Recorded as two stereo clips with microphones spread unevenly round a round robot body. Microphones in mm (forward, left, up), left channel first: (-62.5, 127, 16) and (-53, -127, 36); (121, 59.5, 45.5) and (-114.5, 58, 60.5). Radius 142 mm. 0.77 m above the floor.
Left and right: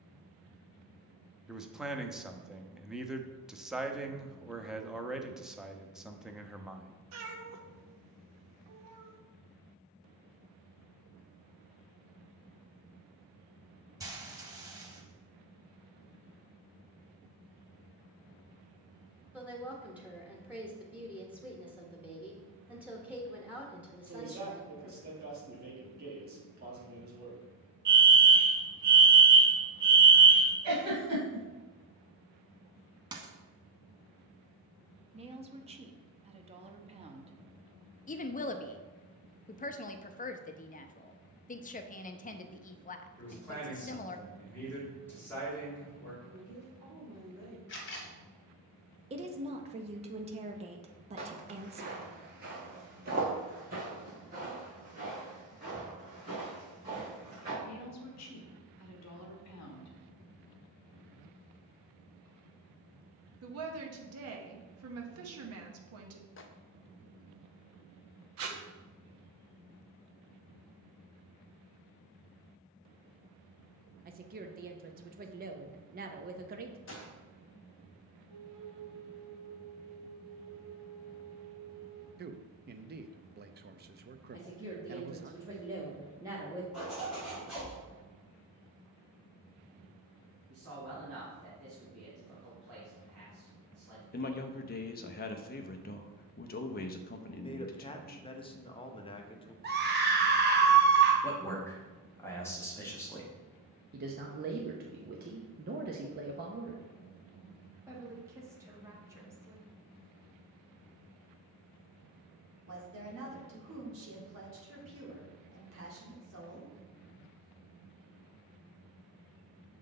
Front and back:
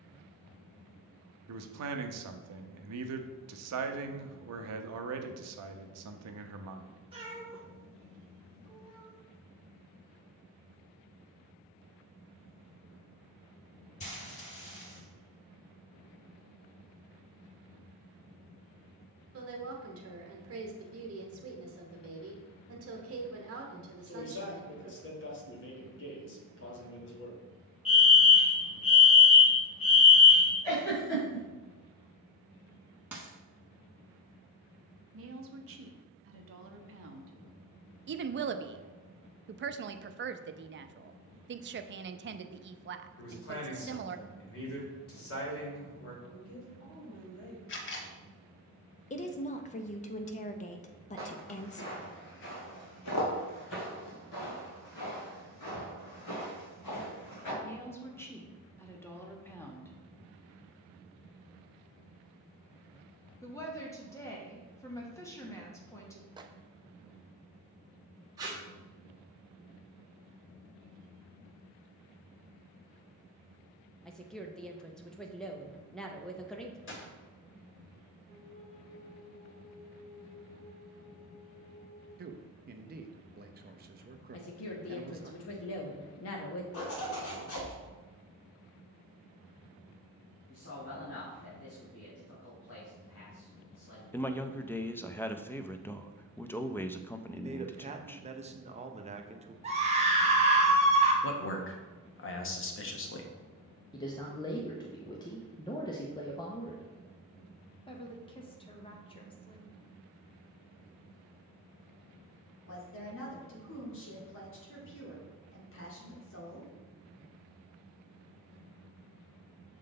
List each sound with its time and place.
1.5 s a man speaking: straight behind, 0.7 m
7.1 s a cat meowing: 110° right, 0.7 m
14.0 s frying: 40° right, 0.6 m
19.3 s a woman speaking: 175° right, 1.1 m
24.1 s a man speaking: 30° right, 1.6 m
27.9 s a fire alarm: 50° right, 2 m
30.6 s a giggle: 75° right, 3 m
33.1 s a dropped coin: 120° right, 0.7 m
35.1 s a woman speaking: 155° right, 0.9 m
38.1 s a woman speaking: 140° left, 0.5 m
43.2 s a man speaking: 10° left, 2 m
46.2 s a woman speaking: 10° right, 2.5 m
47.7 s a camera shutter: 40° left, 0.9 m
49.1 s a woman speaking: 30° right, 0.6 m
51.2 s footsteps: 125° right, 0.8 m; by 57.5 s 20° right, 4 m
57.6 s a woman speaking: 80° left, 1.2 m
63.4 s a woman speaking: 75° right, 0.9 m
66.4 s a microwave: 105° left, 0.6 m
68.4 s tape being pulled: 100° right, 1.0 m
74.0 s a woman speaking: 75° right, 0.7 m
76.9 s a gunshot: 40° left, 1.6 m
78.3 s a flute: 75° right, 2.5 m
82.2 s a man speaking: 135° right, 0.6 m
84.3 s a woman speaking: 10° right, 0.8 m
86.7 s a zipper: straight ahead, 1.9 m
90.5 s a man speaking: 45° right, 1.9 m
94.1 s a man speaking: 75° left, 0.5 m
97.4 s a man speaking: 135° left, 0.7 m
99.6 s a scream: 125° right, 1.3 m
101.2 s a man speaking: 15° left, 1.0 m
103.9 s a man speaking: 55° right, 0.6 m
107.9 s a woman speaking: 10° right, 1.0 m
112.7 s a woman speaking: 40° right, 1.7 m